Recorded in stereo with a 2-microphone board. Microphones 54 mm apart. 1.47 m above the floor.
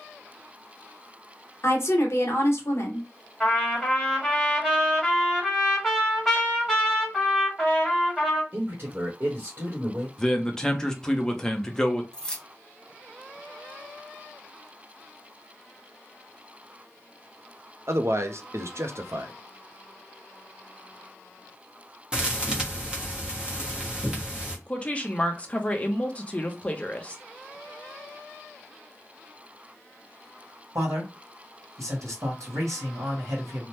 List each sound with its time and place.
1.6 s a woman speaking: 50° left (ahead or behind), 1.1 m
3.4 s a trumpet: centre (ahead or behind), 1.6 m
8.5 s a man speaking: 45° right (ahead or behind), 1.0 m
10.2 s a man speaking: 10° left (ahead or behind), 0.6 m
12.1 s keys jangling: 15° left (ahead or behind), 0.8 m
17.9 s a man speaking: 55° right (ahead or behind), 0.5 m
22.1 s a thud: 20° right (ahead or behind), 1.1 m
24.7 s a woman speaking: 20° left (ahead or behind), 0.7 m
30.8 s a man speaking: 75° right (ahead or behind), 1.5 m